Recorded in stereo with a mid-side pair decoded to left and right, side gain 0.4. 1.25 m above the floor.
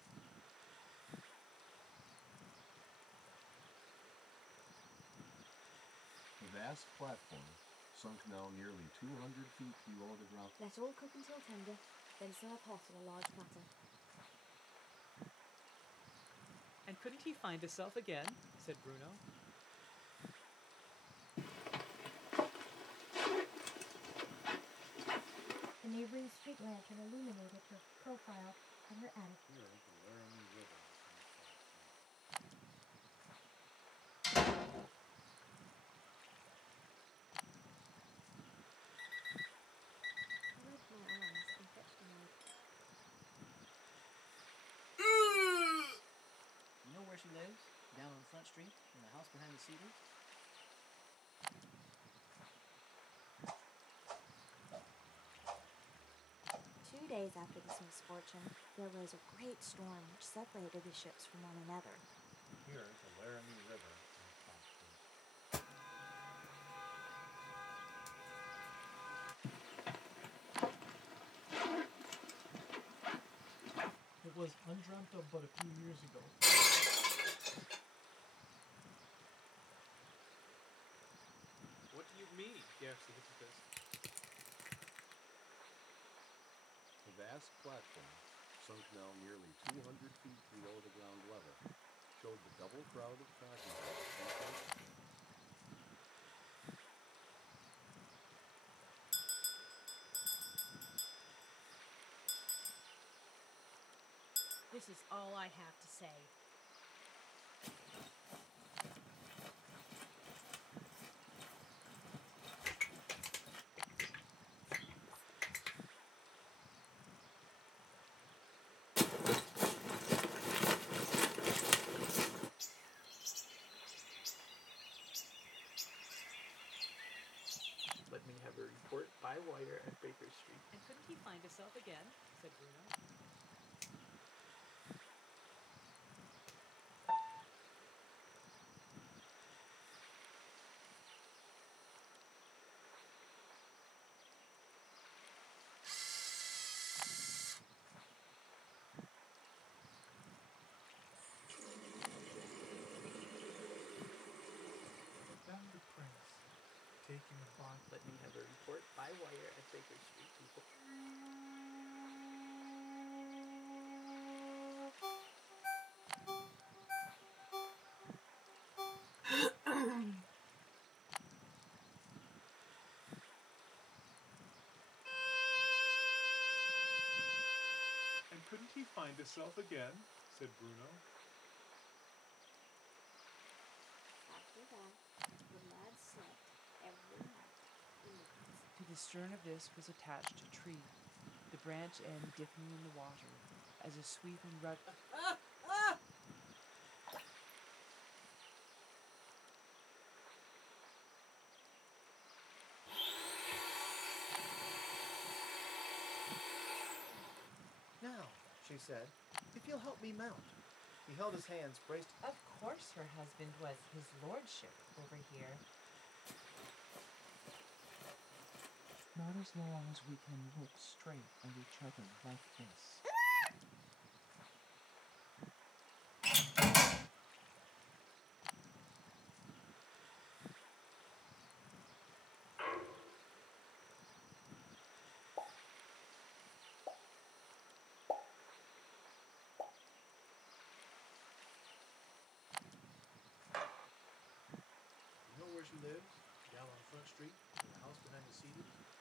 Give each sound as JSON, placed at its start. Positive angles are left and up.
{"t": 6.4, "sound": "a man speaking", "azimuth_deg": 40, "distance_m": 1.2}
{"t": 10.6, "sound": "a woman speaking", "azimuth_deg": 25, "distance_m": 0.7}
{"t": 16.9, "sound": "a man speaking", "azimuth_deg": 20, "distance_m": 0.5}
{"t": 21.4, "sound": "a zipper", "azimuth_deg": 55, "distance_m": 0.8}
{"t": 25.8, "sound": "a woman speaking", "azimuth_deg": 35, "distance_m": 1.2}
{"t": 29.5, "sound": "a man speaking", "azimuth_deg": 65, "distance_m": 0.6}
{"t": 34.2, "sound": "a door slam", "azimuth_deg": 50, "distance_m": 1.1}
{"t": 39.0, "sound": "an alarm clock", "azimuth_deg": 60, "distance_m": 1.0}
{"t": 40.6, "sound": "a woman speaking", "azimuth_deg": -50, "distance_m": 0.6}
{"t": 42.4, "sound": "a clink", "azimuth_deg": 25, "distance_m": 0.9}
{"t": 45.0, "sound": "a scream", "azimuth_deg": 65, "distance_m": 1.1}
{"t": 46.8, "sound": "a man speaking", "azimuth_deg": 15, "distance_m": 0.8}
{"t": 53.5, "sound": "a whoosh", "azimuth_deg": -60, "distance_m": 0.6}
{"t": 56.8, "sound": "a woman speaking", "azimuth_deg": 20, "distance_m": 0.6}
{"t": 62.7, "sound": "a man speaking", "azimuth_deg": 40, "distance_m": 1.1}
{"t": 65.5, "sound": "an alarm", "azimuth_deg": 50, "distance_m": 1.1}
{"t": 69.4, "sound": "a zipper", "azimuth_deg": 55, "distance_m": 0.6}
{"t": 74.2, "sound": "a man speaking", "azimuth_deg": 35, "distance_m": 1.2}
{"t": 76.4, "sound": "breaking glass", "azimuth_deg": 55, "distance_m": 1.0}
{"t": 81.9, "sound": "a man speaking", "azimuth_deg": 55, "distance_m": 0.9}
{"t": 83.7, "sound": "crushing", "azimuth_deg": 10, "distance_m": 0.5}
{"t": 87.0, "sound": "a man speaking", "azimuth_deg": -45, "distance_m": 0.5}
{"t": 93.6, "sound": "a sliding door", "azimuth_deg": 35, "distance_m": 0.8}
{"t": 99.1, "sound": "a bell", "azimuth_deg": 40, "distance_m": 1.2}
{"t": 104.7, "sound": "a woman speaking", "azimuth_deg": 5, "distance_m": 0.6}
{"t": 107.6, "sound": "a rattle", "azimuth_deg": 45, "distance_m": 1.1}
{"t": 112.6, "sound": "a pop", "azimuth_deg": 55, "distance_m": 1.0}
{"t": 119.0, "sound": "a rattle", "azimuth_deg": 20, "distance_m": 0.6}
{"t": 122.6, "sound": "a bird", "azimuth_deg": 40, "distance_m": 1.2}
{"t": 128.1, "sound": "a man speaking", "azimuth_deg": 55, "distance_m": 0.9}
{"t": 130.7, "sound": "a man speaking", "azimuth_deg": 25, "distance_m": 0.6}
{"t": 133.8, "sound": "a finger snap", "azimuth_deg": 40, "distance_m": 1.0}
{"t": 137.1, "sound": "a piano", "azimuth_deg": -5, "distance_m": 0.6}
{"t": 145.8, "sound": "a camera shutter", "azimuth_deg": -60, "distance_m": 0.6}
{"t": 151.2, "sound": "a running tap", "azimuth_deg": -50, "distance_m": 0.6}
{"t": 155.5, "sound": "a man speaking", "azimuth_deg": 60, "distance_m": 1.0}
{"t": 157.9, "sound": "a man speaking", "azimuth_deg": 50, "distance_m": 0.9}
{"t": 160.7, "sound": "a flute", "azimuth_deg": 5, "distance_m": 0.7}
{"t": 165.0, "sound": "a ringtone", "azimuth_deg": 40, "distance_m": 1.1}
{"t": 169.2, "sound": "throat clearing", "azimuth_deg": -5, "distance_m": 0.5}
{"t": 175.1, "sound": "a violin", "azimuth_deg": 20, "distance_m": 0.6}
{"t": 178.3, "sound": "a man speaking", "azimuth_deg": 65, "distance_m": 0.8}
{"t": 184.3, "sound": "a woman speaking", "azimuth_deg": 55, "distance_m": 0.8}
{"t": 188.8, "sound": "a woman speaking", "azimuth_deg": -25, "distance_m": 0.6}
{"t": 194.9, "sound": "a scream", "azimuth_deg": 60, "distance_m": 1.0}
{"t": 197.1, "sound": "dripping", "azimuth_deg": 35, "distance_m": 1.2}
{"t": 202.9, "sound": "a blender", "azimuth_deg": 45, "distance_m": 1.0}
{"t": 208.0, "sound": "a man speaking", "azimuth_deg": 35, "distance_m": 0.8}
{"t": 212.2, "sound": "a woman speaking", "azimuth_deg": 40, "distance_m": 1.0}
{"t": 216.2, "sound": "a rattle", "azimuth_deg": 35, "distance_m": 0.9}
{"t": 219.2, "sound": "a woman speaking", "azimuth_deg": 5, "distance_m": 0.7}
{"t": 223.0, "sound": "a baby crying", "azimuth_deg": 15, "distance_m": 0.6}
{"t": 226.2, "sound": "a door slam", "azimuth_deg": 35, "distance_m": 1.2}
{"t": 232.6, "sound": "a clunk", "azimuth_deg": 45, "distance_m": 0.9}
{"t": 235.4, "sound": "a pop", "azimuth_deg": 50, "distance_m": 1.0}
{"t": 243.5, "sound": "a gunshot", "azimuth_deg": -60, "distance_m": 0.6}
{"t": 245.3, "sound": "a man speaking", "azimuth_deg": 65, "distance_m": 1.0}